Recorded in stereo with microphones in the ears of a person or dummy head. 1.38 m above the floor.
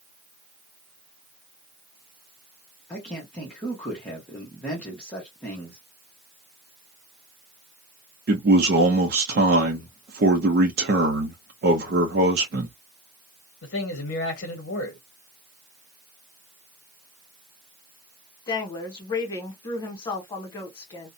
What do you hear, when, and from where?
2.9 s a man speaking: 10° left (ahead or behind), 0.8 m
8.3 s a man speaking: 55° right (ahead or behind), 0.5 m
13.6 s a man speaking: 60° left (ahead or behind), 0.8 m
18.5 s a woman speaking: 30° left (ahead or behind), 0.7 m